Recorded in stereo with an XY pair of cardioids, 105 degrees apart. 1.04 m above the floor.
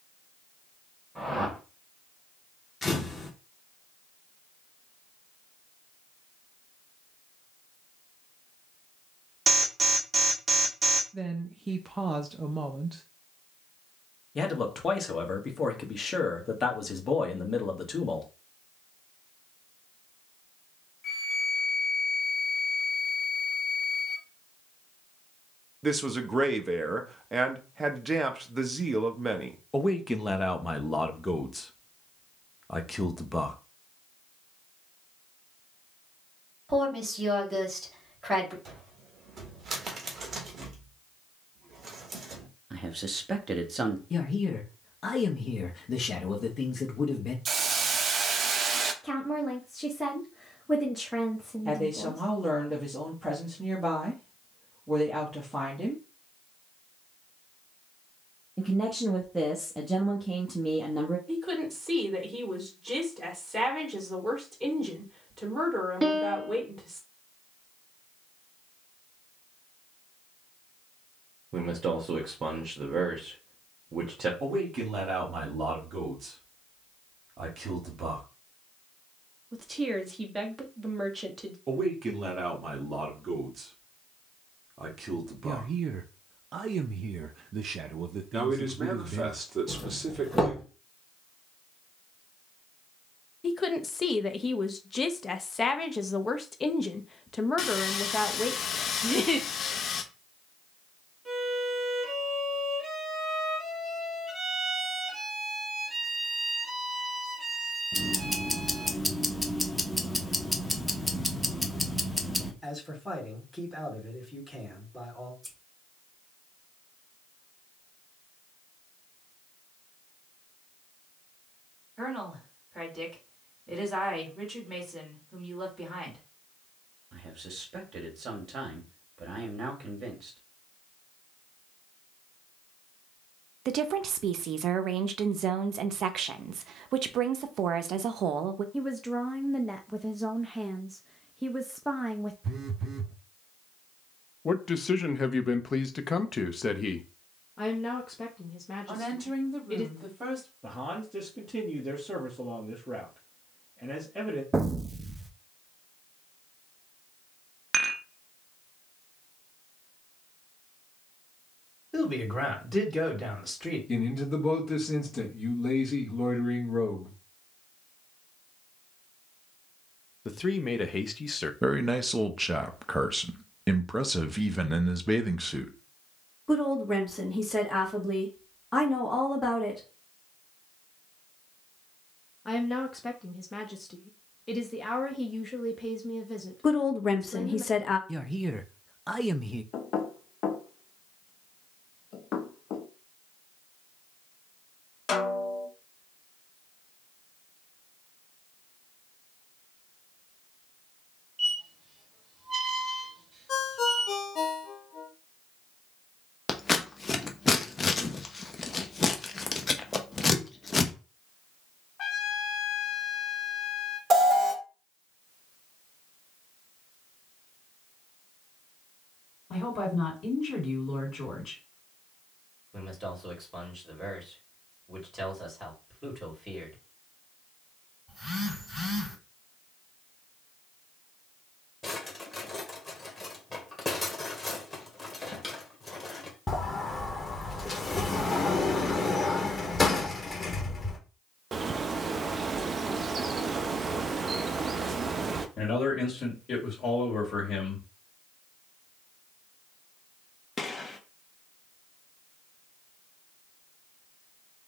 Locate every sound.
1.1 s a whoosh: 10° right, 2.5 m
2.8 s a camera shutter: 15° left, 1.7 m
9.5 s an alarm: 25° right, 2 m
11.1 s a woman speaking: 20° right, 0.7 m
14.3 s a man speaking: 35° left, 1.5 m
21.0 s a flute: 55° left, 0.7 m
25.8 s a man speaking: 25° right, 0.9 m
29.7 s a man speaking: 10° left, 0.9 m
36.7 s a woman speaking: 20° right, 2.5 m
38.6 s a cupboard door: 40° right, 1.9 m
42.7 s a man speaking: 30° right, 1.2 m
44.1 s a man speaking: 40° left, 1.0 m
47.5 s a hiss: 50° right, 0.8 m
49.0 s a woman speaking: 5° left, 1.4 m
51.6 s a woman speaking: 5° right, 1.4 m
58.6 s a woman speaking: 5° right, 1.1 m
61.3 s a woman speaking: 15° right, 2.5 m
66.0 s a piano: 15° right, 1.2 m
71.5 s a man speaking: 50° right, 1.5 m
74.4 s a man speaking: 55° right, 2 m
79.5 s a woman speaking: 20° right, 1.5 m
81.7 s a man speaking: 40° right, 1.5 m
85.4 s a man speaking: 55° right, 0.6 m
88.3 s a man speaking: 30° right, 2 m
89.7 s a doorbell: 5° left, 2 m
93.4 s a woman speaking: 30° left, 0.9 m
97.6 s sawing: 60° left, 0.8 m
99.0 s a giggle: 10° left, 1.1 m
101.2 s a violin: 20° right, 1.7 m
107.9 s ticking: 5° left, 1.0 m
112.6 s a man speaking: straight ahead, 3 m
115.4 s scissors: 10° right, 3 m
122.0 s a woman speaking: 10° right, 3 m
127.1 s a man speaking: 55° right, 2 m
133.7 s a woman speaking: 65° right, 0.7 m
138.7 s a woman speaking: 5° right, 0.7 m
142.4 s a phone buzzing: 50° right, 0.7 m
144.4 s a man speaking: 35° left, 0.8 m
147.6 s a woman speaking: 25° left, 1.1 m
148.9 s a woman speaking: 25° right, 2.5 m
150.6 s a man speaking: straight ahead, 1.6 m
154.5 s an explosion: 25° right, 0.6 m
157.7 s dishes clattering: 40° right, 0.8 m
161.9 s a man speaking: straight ahead, 3 m
163.9 s a man speaking: 25° left, 2.0 m
170.2 s a man speaking: 30° left, 0.7 m
171.6 s a man speaking: 10° right, 0.8 m
176.5 s a woman speaking: 10° left, 2 m
182.4 s a woman speaking: 20° left, 1.0 m
186.6 s a woman speaking: 40° left, 1.0 m
188.1 s a man speaking: 5° right, 0.6 m
189.7 s knocking: 70° left, 0.9 m
195.1 s a snare drum: 55° left, 1.9 m
201.4 s a squeak: 30° right, 0.9 m
203.5 s a ringtone: 50° left, 0.9 m
206.5 s scissors: 25° left, 0.9 m
212.0 s a trumpet: 65° left, 1.4 m
214.1 s an alarm: 40° right, 2.5 m
219.5 s a woman speaking: 60° left, 2.5 m
222.7 s a man speaking: 5° right, 3 m
228.1 s a phone buzzing: 5° right, 3.5 m
231.8 s a drawer: 15° left, 1.7 m
236.5 s a sliding door: 20° left, 1.5 m
241.5 s a bird: 40° right, 0.6 m
245.6 s a man speaking: 55° left, 2 m
250.6 s a gunshot: 25° left, 1.3 m